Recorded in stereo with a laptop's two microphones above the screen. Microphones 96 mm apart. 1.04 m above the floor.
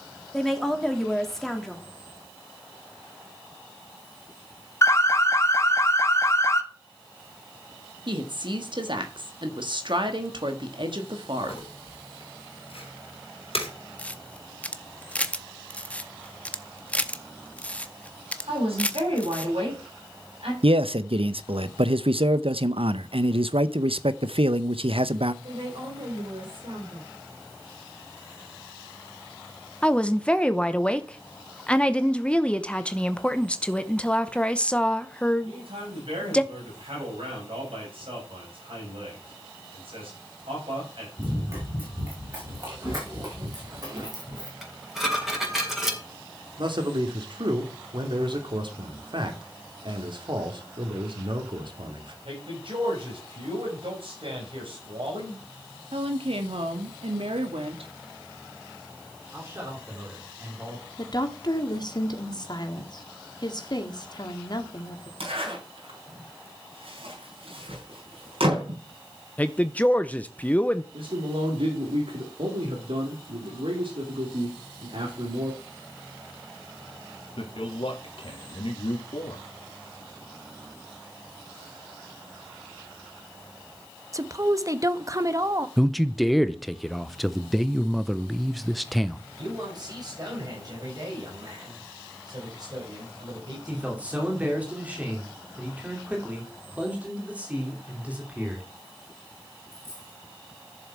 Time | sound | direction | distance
0.3 | a woman speaking | 5° left (ahead or behind) | 2.5 m
4.8 | an alarm | 30° left (ahead or behind) | 1.3 m
8.1 | a woman speaking | 60° right (ahead or behind) | 1.6 m
11.5 | crumpling | 80° left | 4 m
14.0 | a camera shutter | 15° left (ahead or behind) | 0.6 m
18.5 | a woman speaking | 90° right | 6 m
20.6 | a man speaking | 75° right (ahead or behind) | 0.6 m
25.4 | a woman speaking | 65° right (ahead or behind) | 3 m
29.8 | a woman speaking | 10° left (ahead or behind) | 0.7 m
35.4 | a man speaking | 70° right (ahead or behind) | 7 m
41.2 | running footsteps | 30° right (ahead or behind) | 6.5 m
44.6 | dishes clattering | centre (ahead or behind) | 3.5 m
46.6 | a man speaking | 55° right (ahead or behind) | 2.5 m
52.2 | a man speaking | 65° right (ahead or behind) | 5.5 m
55.9 | a woman speaking | 80° right | 1.9 m
59.3 | a man speaking | 25° right (ahead or behind) | 3 m
61.0 | a woman speaking | 50° left (ahead or behind) | 2 m
65.2 | a zipper | 85° right | 5 m
69.4 | a man speaking | 15° left (ahead or behind) | 0.5 m
70.9 | a man speaking | 75° right (ahead or behind) | 3.5 m
77.4 | a man speaking | 70° left (ahead or behind) | 2.5 m
84.1 | a woman speaking | 35° right (ahead or behind) | 1.0 m
85.8 | a man speaking | centre (ahead or behind) | 0.5 m
89.4 | a man speaking | 45° right (ahead or behind) | 5.5 m
93.7 | a man speaking | 15° right (ahead or behind) | 2.5 m
99.7 | a dropped coin | 80° right | 5.5 m